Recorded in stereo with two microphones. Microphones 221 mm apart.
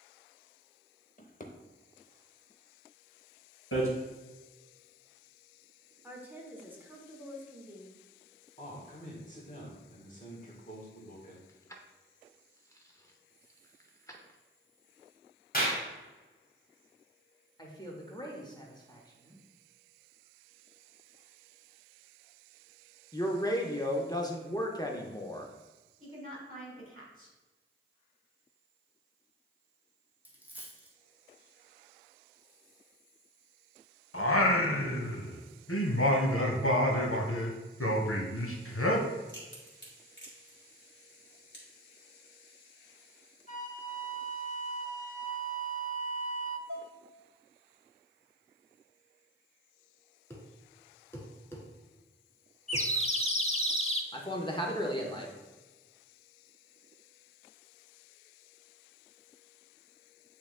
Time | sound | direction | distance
1.2 | a drawer | 40° left (ahead or behind) | 0.6 m
3.7 | hammering | 80° left | 2.5 m
6.0 | a woman speaking | 10° right (ahead or behind) | 1.1 m
8.6 | a man speaking | 35° left (ahead or behind) | 1.6 m
11.5 | keys jangling | 15° left (ahead or behind) | 0.8 m
15.5 | a clap | 40° left (ahead or behind) | 2.5 m
17.6 | a man speaking | 20° left (ahead or behind) | 1.2 m
23.1 | a man speaking | 20° left (ahead or behind) | 0.7 m
26.0 | a woman speaking | 40° right (ahead or behind) | 3 m
30.2 | a dropped coin | 5° right (ahead or behind) | 1.6 m
34.1 | singing | 90° left | 0.8 m
39.3 | a crack | 55° left (ahead or behind) | 2 m
43.5 | a flute | 35° left (ahead or behind) | 0.6 m
46.7 | dishes clattering | 60° right (ahead or behind) | 1.2 m
50.3 | a thud | 10° left (ahead or behind) | 1.3 m
52.7 | a bird | 30° left (ahead or behind) | 0.5 m
54.1 | a man speaking | 20° left (ahead or behind) | 0.9 m